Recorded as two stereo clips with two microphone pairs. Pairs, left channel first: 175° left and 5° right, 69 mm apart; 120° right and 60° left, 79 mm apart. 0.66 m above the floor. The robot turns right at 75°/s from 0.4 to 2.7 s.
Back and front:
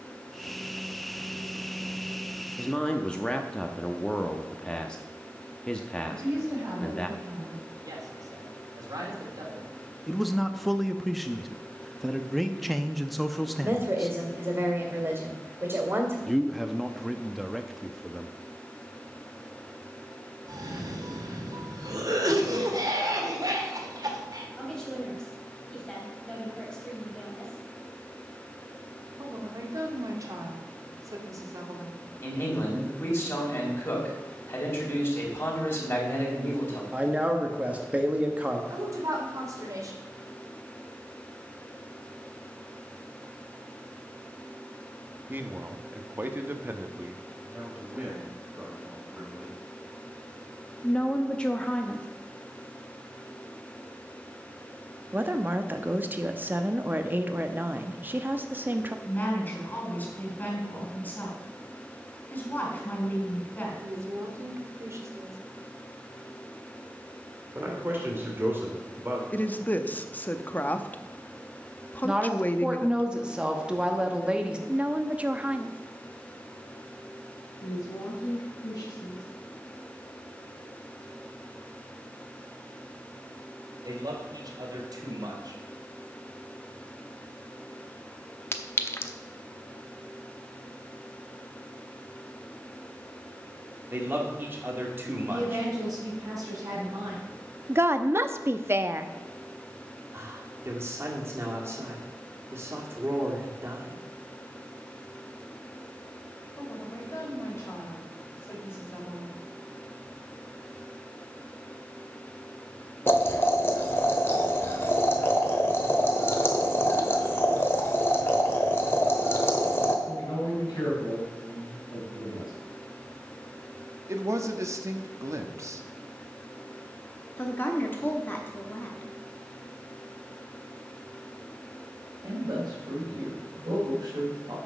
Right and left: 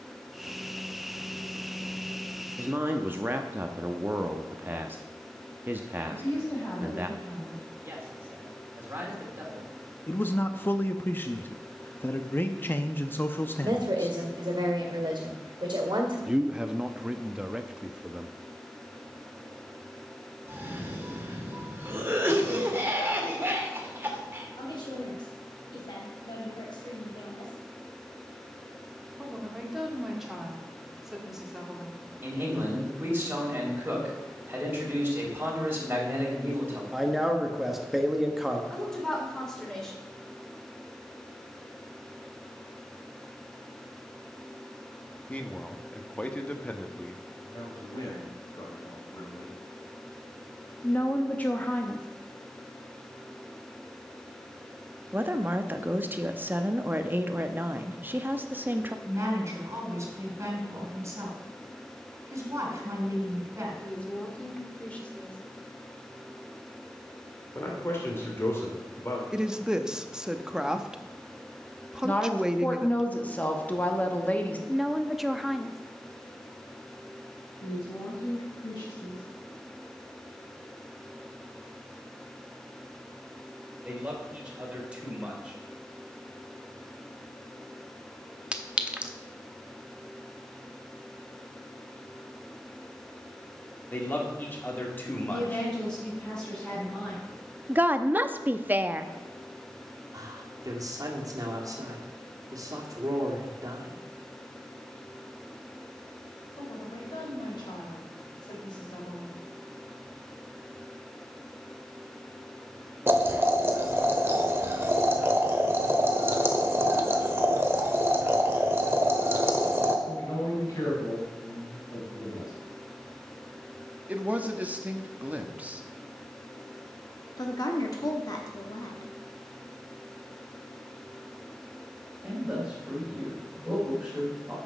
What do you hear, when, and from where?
2.6 s a man speaking: 95° left, 0.6 m; by 7.1 s 105° left, 0.6 m
6.1 s a woman speaking: 55° right, 5 m
7.8 s a man speaking: straight ahead, 2.5 m
10.1 s a man speaking: 95° right, 0.5 m
13.6 s a woman speaking: 45° left, 1.9 m
16.3 s a man speaking: 90° left, 0.5 m
20.5 s a cough: 5° left, 2 m
24.6 s a woman speaking: 105° right, 3 m
29.2 s a woman speaking: 20° right, 1.9 m
32.2 s a man speaking: 125° left, 3.5 m
36.9 s a man speaking: 10° right, 1.1 m
38.7 s a woman speaking: 35° right, 3 m
45.3 s a man speaking: 50° right, 0.9 m
47.4 s a man speaking: 80° right, 3.5 m
50.8 s a woman speaking: 150° right, 0.8 m
55.1 s a woman speaking: 30° left, 0.8 m
59.0 s a woman speaking: 115° left, 3.5 m
63.8 s a woman speaking: 45° right, 1.7 m
67.5 s a man speaking: 60° right, 1.8 m
69.3 s a woman speaking: 130° left, 0.7 m
72.0 s a woman speaking: 65° right, 1.0 m
74.7 s a woman speaking: 10° right, 0.6 m
77.6 s a woman speaking: 150° right, 3.5 m
83.8 s a man speaking: 15° right, 2.5 m
88.5 s a clink: 130° left, 0.8 m
93.9 s a man speaking: 55° right, 1.9 m
95.3 s a woman speaking: 40° right, 4 m
97.7 s a woman speaking: 20° left, 0.6 m
100.1 s a man speaking: 40° left, 2 m
106.6 s a woman speaking: 135° right, 3.5 m
113.1 s boiling: 120° left, 1.2 m
120.0 s a man speaking: 160° right, 4.5 m
124.1 s a man speaking: 5° left, 1.0 m
127.4 s a woman speaking: 130° right, 1.1 m
132.2 s a man speaking: 15° right, 3.5 m